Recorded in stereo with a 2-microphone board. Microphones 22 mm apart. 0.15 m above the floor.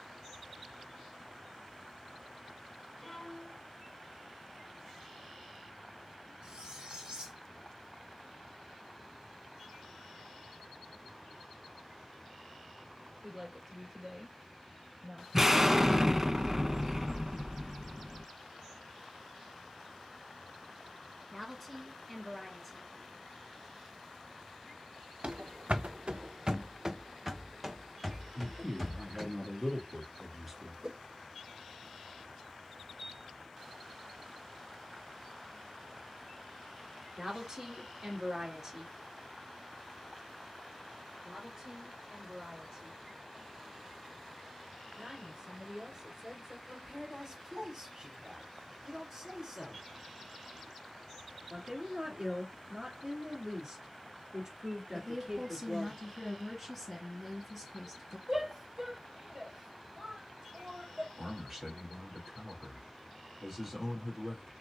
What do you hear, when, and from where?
3.0 s a violin: 10° left (ahead or behind), 1.4 m
6.4 s cutlery clinking: 50° right (ahead or behind), 1.8 m
13.2 s a woman speaking: 20° right (ahead or behind), 3 m
15.3 s an explosion: 20° right (ahead or behind), 0.6 m
21.3 s a woman speaking: 5° left (ahead or behind), 1.5 m
25.2 s running footsteps: 60° right (ahead or behind), 0.6 m; by 29.3 s 5° left (ahead or behind), 2.5 m
28.4 s a man speaking: 10° right (ahead or behind), 1.9 m
30.8 s a whoosh: 35° right (ahead or behind), 0.5 m
33.0 s a piano: 10° right (ahead or behind), 0.8 m
37.2 s a woman speaking: 25° right (ahead or behind), 2 m
41.2 s a woman speaking: 20° right (ahead or behind), 2.5 m
45.0 s a woman speaking: 30° right (ahead or behind), 2.5 m
46.7 s a man speaking: 30° right (ahead or behind), 3 m
51.5 s a woman speaking: 20° right (ahead or behind), 2 m
54.9 s a woman speaking: centre (ahead or behind), 3.5 m
58.3 s a shout: 20° right (ahead or behind), 3 m
61.2 s a man speaking: 10° right (ahead or behind), 2.5 m